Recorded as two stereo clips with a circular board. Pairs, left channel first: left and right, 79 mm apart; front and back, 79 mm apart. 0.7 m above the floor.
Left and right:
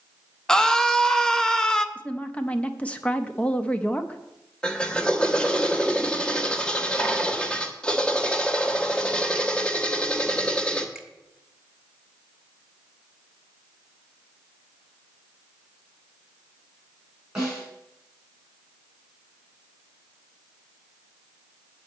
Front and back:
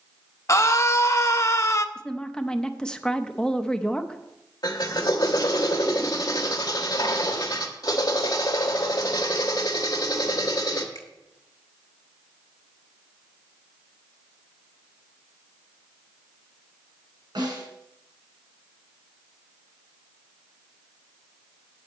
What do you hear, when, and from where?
0.5 s a scream: 10° left, 0.5 m
1.9 s a woman speaking: 60° left, 0.6 m
4.6 s a drill: 15° left, 1.1 m
10.9 s a finger snap: 10° right, 1.3 m
17.4 s a snare drum: 170° right, 4.5 m